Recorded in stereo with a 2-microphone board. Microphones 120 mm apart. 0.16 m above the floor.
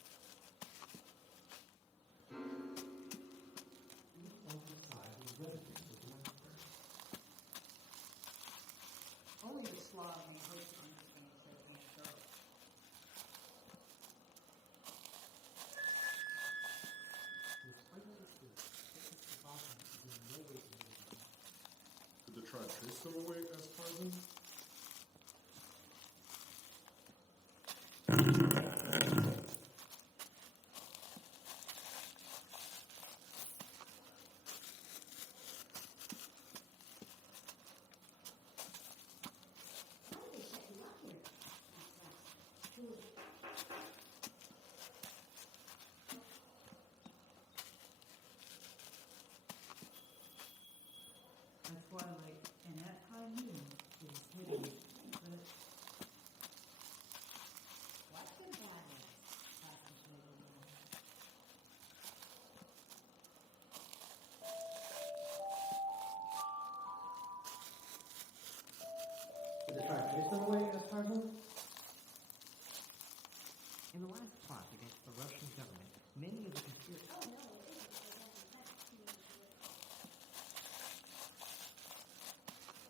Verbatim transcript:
Only the Slav may hope to understand such things thoroughly. Did the tribe chase them away as Tarzan? Twilight, and at high noon is hidden. But what's the Bible? Did the tribe chase them away as Tarzan? In the last plot against the Russian government, many of the conspirators. Oh no.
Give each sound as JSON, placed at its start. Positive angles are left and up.
{"t": 2.3, "sound": "a piano", "side_deg": 0, "distance_m": 1.5}
{"t": 4.1, "sound": "a man speaking", "side_deg": 10, "distance_m": 7.0}
{"t": 9.4, "sound": "a woman speaking", "side_deg": -30, "distance_m": 1.7}
{"t": 15.7, "sound": "a flute", "side_deg": -20, "distance_m": 4.0}
{"t": 17.6, "sound": "a man speaking", "side_deg": -20, "distance_m": 1.3}
{"t": 22.3, "sound": "a man speaking", "side_deg": 5, "distance_m": 1.5}
{"t": 28.1, "sound": "dripping", "side_deg": -20, "distance_m": 0.5}
{"t": 33.4, "sound": "a dropped coin", "side_deg": -35, "distance_m": 3.5}
{"t": 40.1, "sound": "a woman speaking", "side_deg": 35, "distance_m": 3.5}
{"t": 43.2, "sound": "knocking", "side_deg": -40, "distance_m": 4.5}
{"t": 46.1, "sound": "a snare drum", "side_deg": -10, "distance_m": 2.5}
{"t": 49.9, "sound": "a bell", "side_deg": -35, "distance_m": 3.5}
{"t": 51.7, "sound": "a woman speaking", "side_deg": -20, "distance_m": 1.9}
{"t": 54.4, "sound": "a whoosh", "side_deg": -60, "distance_m": 0.6}
{"t": 58.1, "sound": "a woman speaking", "side_deg": -45, "distance_m": 1.8}
{"t": 64.4, "sound": "an alarm", "side_deg": -50, "distance_m": 1.6}
{"t": 69.7, "sound": "a man speaking", "side_deg": 10, "distance_m": 7.5}
{"t": 73.9, "sound": "a man speaking", "side_deg": 10, "distance_m": 1.1}
{"t": 77.1, "sound": "a woman speaking", "side_deg": 50, "distance_m": 2.5}